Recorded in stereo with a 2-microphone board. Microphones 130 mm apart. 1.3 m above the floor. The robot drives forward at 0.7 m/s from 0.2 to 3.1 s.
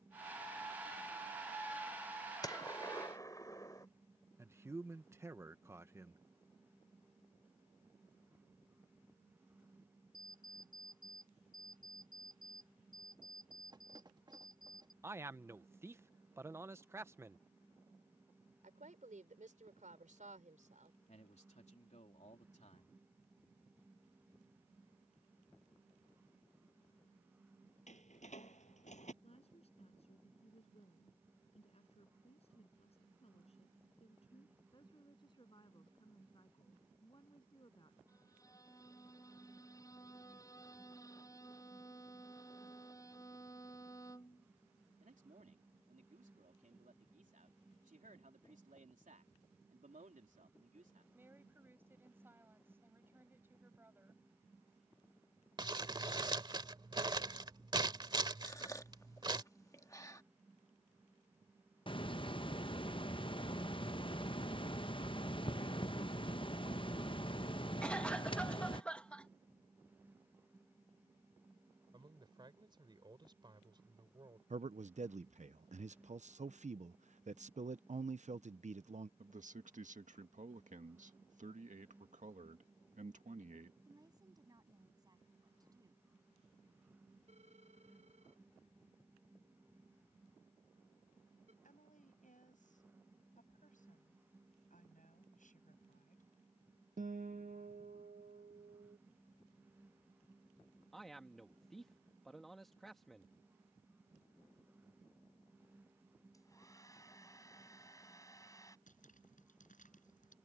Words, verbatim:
And human terror caught him. I am no thief, but an honest craftsman. I quite believe that Mister Micawber saw himself. And it was touch and go all the time. Lazarus answered he was willing, and after a priesthood mixed with fellowship, came two. Those religious revivals come in cycles. One was due about morning, when the goose girl came to let the geese out, she heard how the priest lay in the sack, and bemoaned himself in the goose house. Mary perused it in silence, and returned it to her brother. Among the fragments of the oldest Bibles in the world, Herbert was deadly pale, and his pulse so feeble that Spilett only felt it beat at long. Of the sixty-six Republicans, thirty-eight were colored, and twenty-eight. The Mason did not know exactly what to do. Emily is a person. I know, she replied. I am no thief, but an honest craftsman.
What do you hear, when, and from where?
2.4 s a gunshot: 30° left (ahead or behind); by 3.9 s 25° left (ahead or behind)
4.4 s a man speaking: 20° right (ahead or behind)
10.1 s an alarm clock: 35° right (ahead or behind)
15.0 s a man speaking: 20° right (ahead or behind)
18.6 s a woman speaking: 75° right (ahead or behind)
21.1 s a man speaking: 60° left (ahead or behind)
27.9 s a door slam: 65° left (ahead or behind)
29.2 s a woman speaking: 50° left (ahead or behind)
34.7 s a woman speaking: 35° left (ahead or behind)
38.1 s a violin: 25° left (ahead or behind)
45.0 s a man speaking: 75° right (ahead or behind)
51.1 s a woman speaking: 15° right (ahead or behind)
55.6 s crumpling: 35° right (ahead or behind)
58.4 s a gasp: 25° left (ahead or behind)
61.9 s a hiss: 40° left (ahead or behind)
67.8 s a cough: 10° left (ahead or behind)
71.9 s a man speaking: 35° right (ahead or behind)
74.5 s a man speaking: 65° right (ahead or behind)
79.2 s a man speaking: 75° right (ahead or behind)
83.8 s a woman speaking: 30° right (ahead or behind)
87.3 s a phone ringing: 60° right (ahead or behind)
91.6 s a woman speaking: 80° left
97.0 s a guitar: 80° right
100.9 s a man speaking: centre (ahead or behind)
106.3 s a hair dryer: 25° left (ahead or behind)
108.9 s dripping: 80° left